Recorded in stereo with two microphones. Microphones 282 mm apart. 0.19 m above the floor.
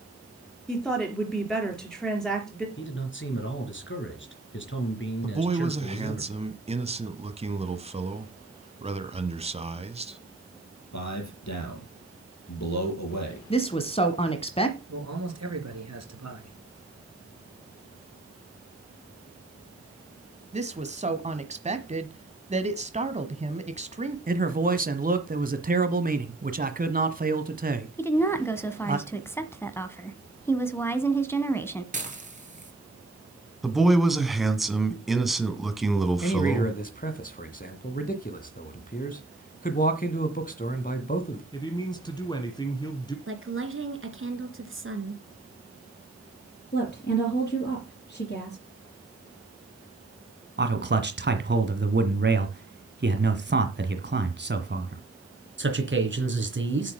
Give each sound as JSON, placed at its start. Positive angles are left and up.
{"t": 0.7, "sound": "a woman speaking", "side_deg": 0, "distance_m": 3.5}
{"t": 2.8, "sound": "a man speaking", "side_deg": 45, "distance_m": 3.0}
{"t": 5.2, "sound": "a man speaking", "side_deg": -20, "distance_m": 1.1}
{"t": 10.9, "sound": "a man speaking", "side_deg": 70, "distance_m": 4.0}
{"t": 13.5, "sound": "a woman speaking", "side_deg": 20, "distance_m": 1.3}
{"t": 14.9, "sound": "a man speaking", "side_deg": -65, "distance_m": 3.0}
{"t": 20.5, "sound": "a woman speaking", "side_deg": -25, "distance_m": 1.5}
{"t": 24.3, "sound": "a man speaking", "side_deg": -30, "distance_m": 1.3}
{"t": 28.0, "sound": "a woman speaking", "side_deg": 10, "distance_m": 1.4}
{"t": 31.9, "sound": "dishes clattering", "side_deg": -25, "distance_m": 1.9}
{"t": 33.6, "sound": "a man speaking", "side_deg": 0, "distance_m": 1.7}
{"t": 36.2, "sound": "a man speaking", "side_deg": 30, "distance_m": 1.7}
{"t": 41.5, "sound": "a man speaking", "side_deg": 15, "distance_m": 1.6}
{"t": 43.3, "sound": "a woman speaking", "side_deg": -45, "distance_m": 2.5}
{"t": 46.7, "sound": "a woman speaking", "side_deg": 35, "distance_m": 4.0}
{"t": 50.6, "sound": "a man speaking", "side_deg": -40, "distance_m": 1.8}
{"t": 55.6, "sound": "a man speaking", "side_deg": -45, "distance_m": 2.5}